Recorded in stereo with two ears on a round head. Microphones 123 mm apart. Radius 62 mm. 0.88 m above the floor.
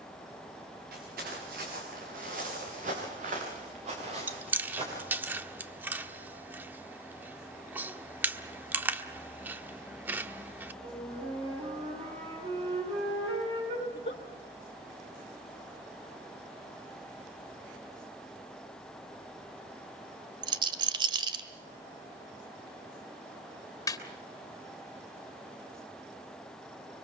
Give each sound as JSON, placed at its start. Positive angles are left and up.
{"t": 0.9, "sound": "footsteps", "side_deg": -80, "distance_m": 8.0}
{"t": 4.3, "sound": "chewing", "side_deg": -15, "distance_m": 1.1}
{"t": 10.8, "sound": "a flute", "side_deg": -45, "distance_m": 8.5}
{"t": 13.9, "sound": "a giggle", "side_deg": 45, "distance_m": 3.0}
{"t": 20.4, "sound": "a rattle", "side_deg": -35, "distance_m": 1.5}
{"t": 23.9, "sound": "laughter", "side_deg": 25, "distance_m": 3.0}